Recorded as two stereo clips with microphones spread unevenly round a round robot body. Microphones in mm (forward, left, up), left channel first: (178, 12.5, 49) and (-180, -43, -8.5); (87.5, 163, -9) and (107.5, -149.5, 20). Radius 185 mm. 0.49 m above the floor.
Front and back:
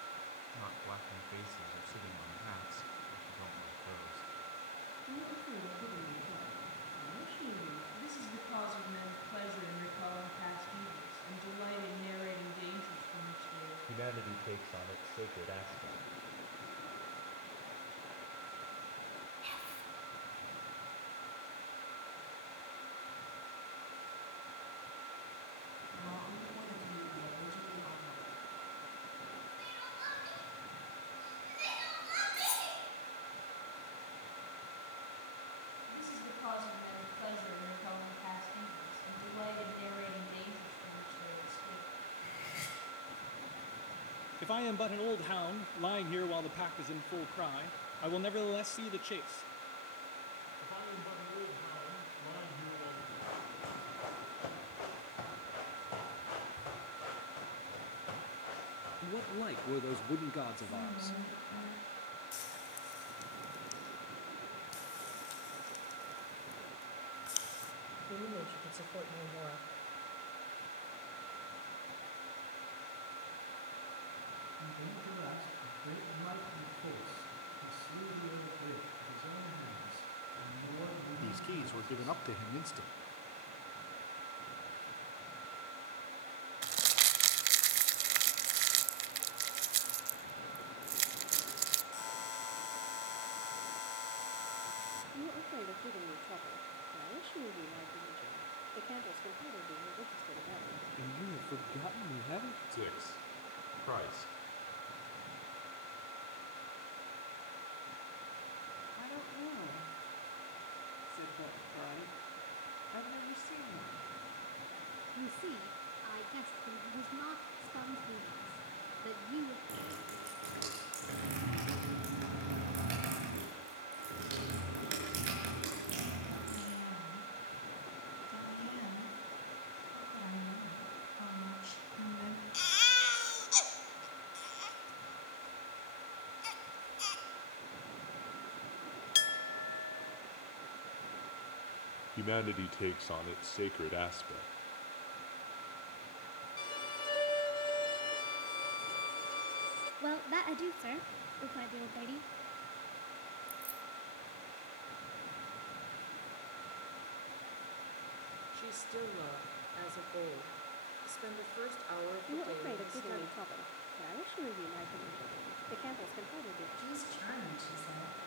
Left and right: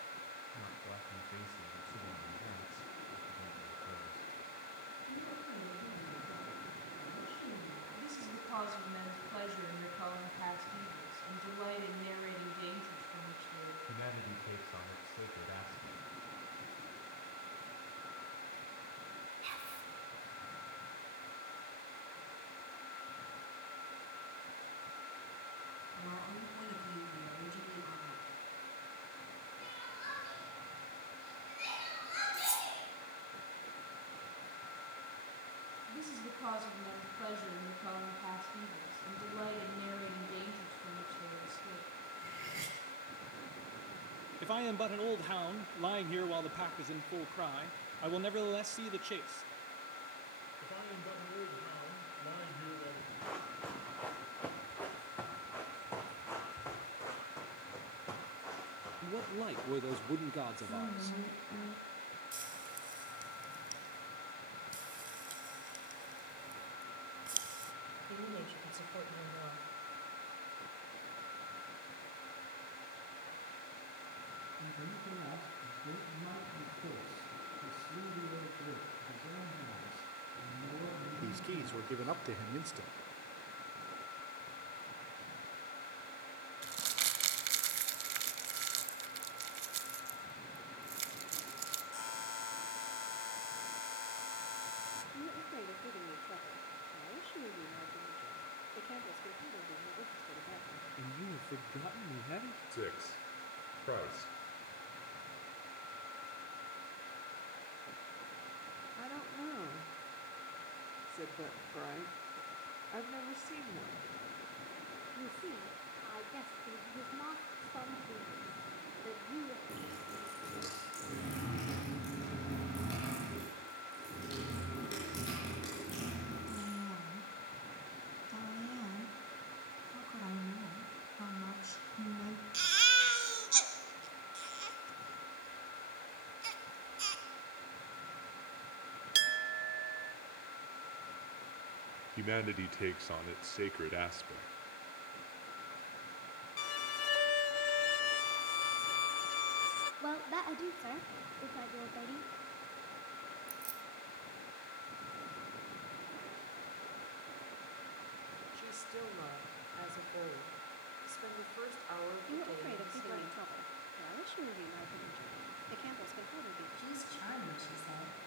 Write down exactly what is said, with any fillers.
not black and facing and sitting on hats if you don't like those. This is the cause of men's pleasure in recalling past evils and delight in narrating dangers from its way. Humanity takes on its sacred aspect. Wrong point of view may originally honor. This is the cause of men's pleasure in recalling past evils and delight in narrating dangers from which they escape. If I am but an old hound, lying here while the pack is in full cry, I will nevertheless see the chase. If I am but an old hound, lying here while the What like were those wooden gods of ours? The image could support no more. And to the last, great might and force, to see the world great with his own hands, and more. These keys were given up to him instantly. I'm not afraid of giving you trouble. I assure you, my dear, the Countess can hardly be more interested about me. And you have forgotten me, haven't you? Six. Price. I don't know, said Button Bright. I've never seen one. You see, I guessed that it was not spontaneous, that you... Humanity takes on its sacred aspect. Well, that I do, sir, replied the old lady. She still loved, as of old, to spend the first hour of the day. You're afraid of giving me trouble. Well, I assure you, my dear, the Campbells can hardly be. She's charming, she said.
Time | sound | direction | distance
0.5 | a man speaking | 150° left | 1.6 m
5.1 | a woman speaking | 115° left | 5 m
7.9 | a woman speaking | 55° right | 4 m
13.9 | a man speaking | 125° left | 1.6 m
19.4 | whispering | 95° right | 4.5 m
26.0 | a woman speaking | 50° left | 4.5 m
29.6 | crying | 145° left | 8 m
32.3 | cutlery clinking | 15° left | 6.5 m
35.9 | a woman speaking | 10° right | 5 m
42.2 | cutlery clinking | 35° right | 6.5 m
44.4 | a man speaking | 50° right | 0.7 m
50.6 | a man speaking | 50° left | 2.5 m
53.2 | running footsteps | 5° left | 5.5 m
59.0 | a man speaking | 40° right | 0.6 m
60.5 | a woman speaking | 30° left | 8.5 m
62.3 | frying | 20° right | 1.4 m
68.1 | a woman speaking | 95° right | 2.5 m
74.6 | a man speaking | 155° right | 5.5 m
81.2 | a man speaking | 35° right | 1.2 m
86.6 | crumpling | 140° right | 0.6 m
91.9 | a buzzer | 55° left | 1.4 m
95.1 | a woman speaking | 140° left | 1.3 m
101.0 | a man speaking | 85° left | 0.8 m
102.7 | a man speaking | 45° left | 1.8 m
109.0 | a woman speaking | 5° left | 1.5 m
115.2 | a woman speaking | straight behind | 1.0 m
119.7 | dripping | 175° left | 7 m
126.5 | a woman speaking | 15° left | 4 m
132.5 | a baby crying | 30° right | 1.6 m
139.2 | a clink | 40° right | 1.1 m
142.2 | a man speaking | 65° right | 0.8 m
146.6 | a violin | 90° left | 0.6 m
150.0 | a woman speaking | 165° right | 1.0 m
153.5 | keys jangling | 105° right | 0.5 m
158.5 | a woman speaking | 130° right | 1.9 m
162.3 | a woman speaking | 85° right | 0.9 m
166.8 | a woman speaking | 65° left | 4 m